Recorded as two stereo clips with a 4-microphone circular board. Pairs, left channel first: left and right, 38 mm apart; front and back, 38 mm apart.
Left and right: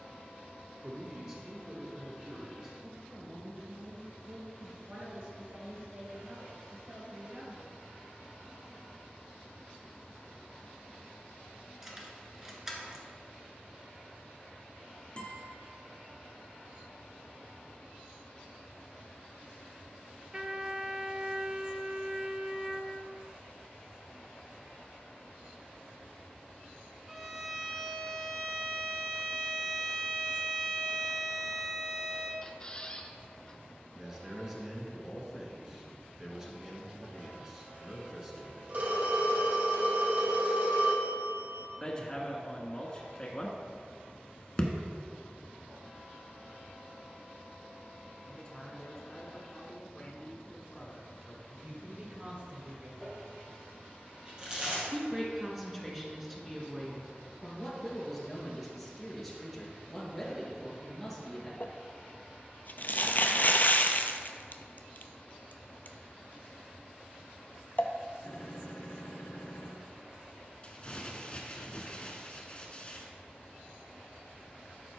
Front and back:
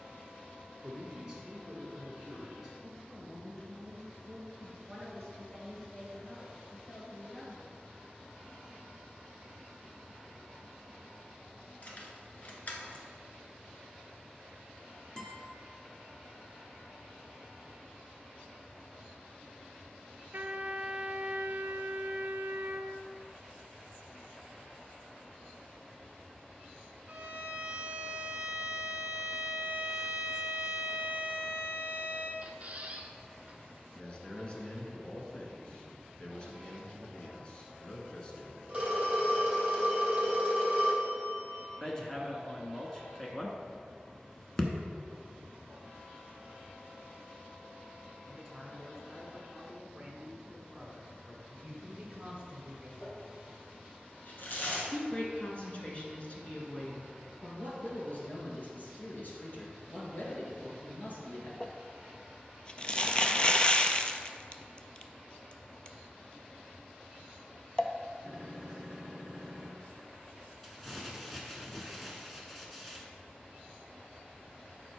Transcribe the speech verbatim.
Político foi uh, curious. Então, o ritmo do olha, vou explicar uma ideia da ótica, primeiramente. Yes, there is an end to all things. There was a beginning to the dance. No crystal. Sledgehammer on mulch. Take one. The time was out of a bottle of brandy to the brother, but you can be constipated. Too great concentration is to be avoided. From what little was known of this mysterious creature, one readily thought he must be a bat.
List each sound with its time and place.
0.8 s a man speaking: 100° right, 1.8 m
2.8 s a woman speaking: 70° right, 2.5 m
4.9 s a woman speaking: 75° right, 2.5 m
11.8 s keys jangling: 15° right, 1.3 m
15.2 s a guitar: 60° left, 1.4 m
20.3 s a trumpet: 150° right, 0.6 m
27.1 s a violin: 165° right, 1.1 m
32.4 s a squeak: 150° left, 0.7 m
34.0 s a man speaking: 35° right, 1.4 m
38.7 s a phone ringing: 115° right, 2.5 m
41.8 s hammering: 55° left, 0.9 m
48.3 s a man speaking: 110° left, 1.1 m
51.5 s a woman speaking: 125° right, 1.8 m
53.0 s crumpling: 25° right, 2.5 m
54.9 s a woman speaking: 5° right, 1.3 m
57.4 s a man speaking: 5° left, 2 m
61.6 s crumpling: 60° left, 0.6 m
68.3 s a gunshot: 70° left, 1.9 m
70.6 s crumpling: 85° left, 1.0 m